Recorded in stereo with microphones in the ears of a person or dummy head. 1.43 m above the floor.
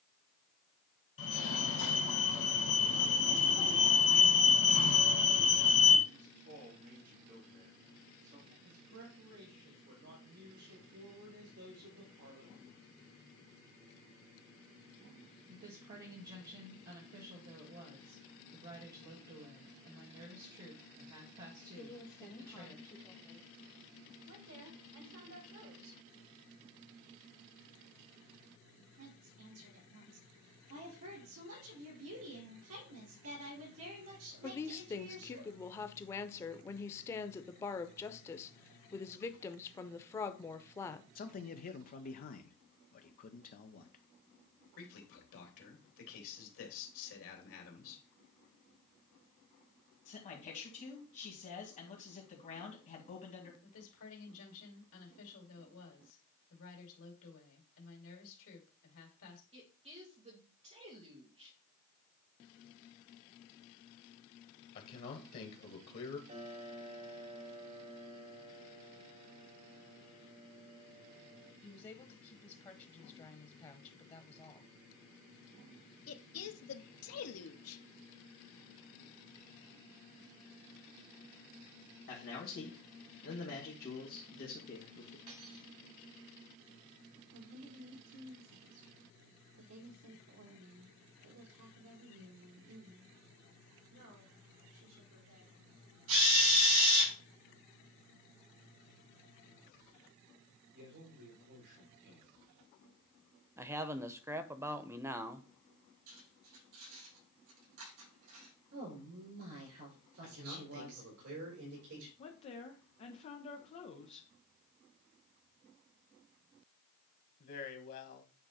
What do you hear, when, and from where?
1.2 s a fire alarm: 65° left (ahead or behind), 2.5 m
6.1 s a man speaking: 55° right (ahead or behind), 2.5 m
8.6 s a man speaking: 85° right, 2 m
15.5 s a woman speaking: 50° right (ahead or behind), 1.6 m
21.7 s a woman speaking: 15° left (ahead or behind), 1.3 m
24.3 s a woman speaking: 70° right (ahead or behind), 2.5 m
28.8 s a woman speaking: 85° right, 4.5 m
34.4 s a woman speaking: 15° left (ahead or behind), 0.6 m
41.1 s a man speaking: 45° left (ahead or behind), 0.8 m
44.8 s a man speaking: 80° left, 2.5 m
50.0 s a man speaking: 40° left (ahead or behind), 2.5 m
53.6 s a woman speaking: 85° left, 2.5 m
59.5 s a woman speaking: 30° right (ahead or behind), 1.8 m
64.8 s a man speaking: 50° left (ahead or behind), 1.1 m
66.3 s a piano: 50° right (ahead or behind), 3 m
71.6 s a woman speaking: 25° left (ahead or behind), 0.8 m
76.1 s a woman speaking: 75° left (ahead or behind), 0.8 m
82.1 s a man speaking: 50° left (ahead or behind), 1.6 m
85.3 s cutlery clinking: 80° right, 4 m
87.3 s a woman speaking: 80° right, 1.3 m
93.9 s a woman speaking: 85° right, 4.5 m
96.1 s a drill: 80° right, 4.5 m
100.7 s a man speaking: 70° right (ahead or behind), 5 m
103.6 s a man speaking: 15° right (ahead or behind), 0.7 m
106.1 s cutlery clinking: 80° right, 5 m
108.7 s a woman speaking: 90° right, 5 m
110.2 s a man speaking: 80° right, 4 m
112.2 s a woman speaking: 40° left (ahead or behind), 0.8 m
117.4 s a man speaking: 50° left (ahead or behind), 1.2 m